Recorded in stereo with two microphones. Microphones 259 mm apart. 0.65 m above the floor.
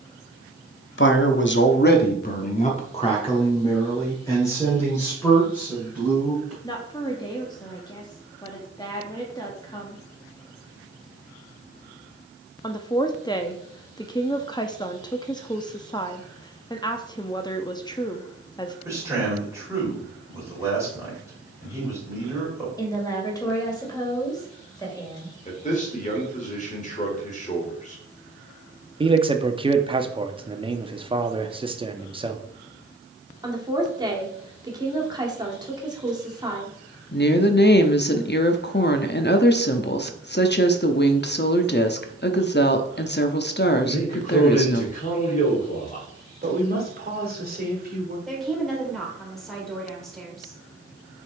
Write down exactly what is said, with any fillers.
Fire was already burning up, crackling merrily, and sending spurts of blue. Not for a day or so, I guess, but it's bad when it does come. On the fourth day, the king of Khaistan took his host aside and asked him whether it was true. As Tristram true was the last night, and he was leader of... In the laboratory, I suppose, said Anne. At this, the young physician shrugged his shoulders. Felix had procured passports in the name of his father, sister, and himself. On the fourth day, the king of Khaistan took his host aside. Near the name is an ear of corn and other symbols, such as the winged solar disk, a gazelle, and several stars. There is no... But we must pause to say a few words. There came another knock on the side door downstairs.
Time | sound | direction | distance
1.0 | a man speaking | 45° left (ahead or behind) | 0.7 m
6.6 | a woman speaking | 15° left (ahead or behind) | 1.0 m
12.6 | a woman speaking | 15° left (ahead or behind) | 0.5 m
18.9 | a man speaking | 10° right (ahead or behind) | 3 m
22.8 | a woman speaking | 15° left (ahead or behind) | 2 m
25.4 | a man speaking | 30° left (ahead or behind) | 2 m
29.0 | a man speaking | 20° right (ahead or behind) | 0.7 m
33.4 | a woman speaking | 15° right (ahead or behind) | 1.6 m
37.1 | a woman speaking | 40° left (ahead or behind) | 0.7 m
43.8 | a man speaking | 30° left (ahead or behind) | 2 m
46.4 | a woman speaking | 35° right (ahead or behind) | 2 m
48.3 | a woman speaking | centre (ahead or behind) | 2.5 m